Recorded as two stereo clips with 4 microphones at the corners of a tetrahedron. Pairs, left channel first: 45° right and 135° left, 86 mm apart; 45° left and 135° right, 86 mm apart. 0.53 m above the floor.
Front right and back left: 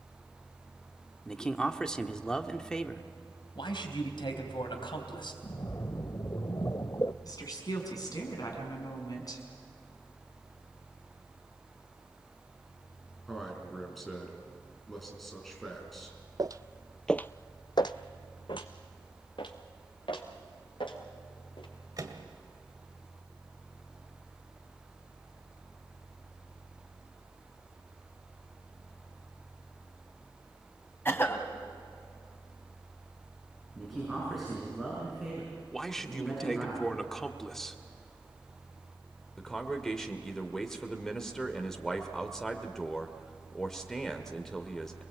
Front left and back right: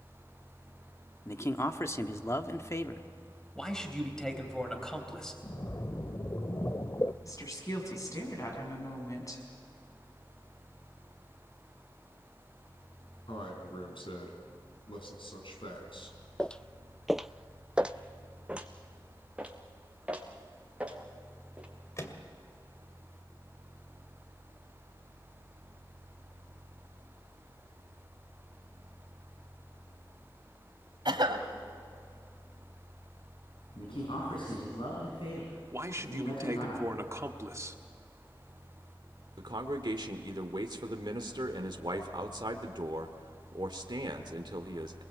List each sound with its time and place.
1.2 s a man speaking: 25° left, 1.0 m
3.5 s a man speaking: 35° right, 3.5 m
5.4 s a splash: straight ahead, 0.6 m
7.2 s a woman speaking: 5° right, 5 m
13.3 s a man speaking: 45° left, 4.5 m
16.4 s footsteps: 120° left, 0.8 m; by 21.7 s 60° right, 4.5 m
22.0 s a microwave: 100° left, 2 m
31.1 s a cough: 105° right, 2.5 m
33.8 s a man speaking: 45° left, 6 m
35.7 s a man speaking: 125° right, 1.5 m
39.4 s a man speaking: 125° right, 1.4 m